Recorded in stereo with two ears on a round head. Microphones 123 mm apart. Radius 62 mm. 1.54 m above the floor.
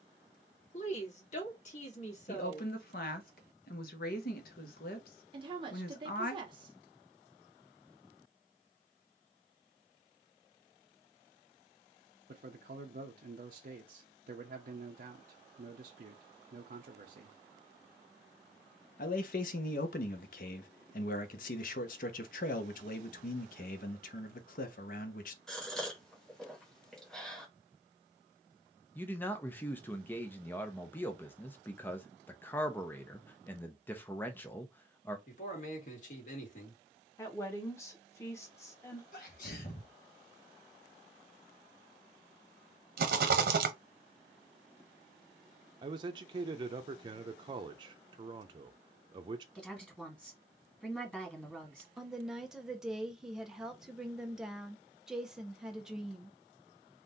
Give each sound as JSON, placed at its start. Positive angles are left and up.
{"t": 0.7, "sound": "a woman speaking", "side_deg": 55, "distance_m": 1.6}
{"t": 2.3, "sound": "a woman speaking", "side_deg": 75, "distance_m": 1.0}
{"t": 5.3, "sound": "a woman speaking", "side_deg": -35, "distance_m": 1.0}
{"t": 12.3, "sound": "a man speaking", "side_deg": -60, "distance_m": 0.6}
{"t": 19.0, "sound": "a man speaking", "side_deg": 70, "distance_m": 0.7}
{"t": 25.5, "sound": "a gasp", "side_deg": 5, "distance_m": 1.4}
{"t": 28.9, "sound": "a man speaking", "side_deg": 15, "distance_m": 0.6}
{"t": 35.3, "sound": "a man speaking", "side_deg": 65, "distance_m": 1.8}
{"t": 37.2, "sound": "a woman speaking", "side_deg": 20, "distance_m": 1.2}
{"t": 39.1, "sound": "a sneeze", "side_deg": 65, "distance_m": 1.3}
{"t": 43.0, "sound": "a rattle", "side_deg": -80, "distance_m": 0.7}
{"t": 45.8, "sound": "a man speaking", "side_deg": -35, "distance_m": 0.5}
{"t": 49.5, "sound": "a woman speaking", "side_deg": 5, "distance_m": 1.5}
{"t": 52.0, "sound": "a woman speaking", "side_deg": -5, "distance_m": 0.7}